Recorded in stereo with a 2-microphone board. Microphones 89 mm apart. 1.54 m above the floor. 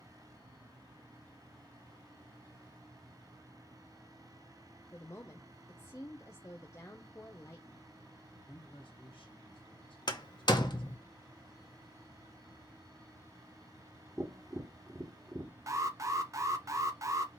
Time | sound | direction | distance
4.9 | a woman speaking | 30° left (ahead or behind) | 0.6 m
8.3 | a man speaking | 80° left | 1.7 m
10.1 | a door slam | 55° left (ahead or behind) | 0.8 m
14.2 | tapping | 25° right (ahead or behind) | 1.1 m
15.7 | an alarm | 35° right (ahead or behind) | 0.7 m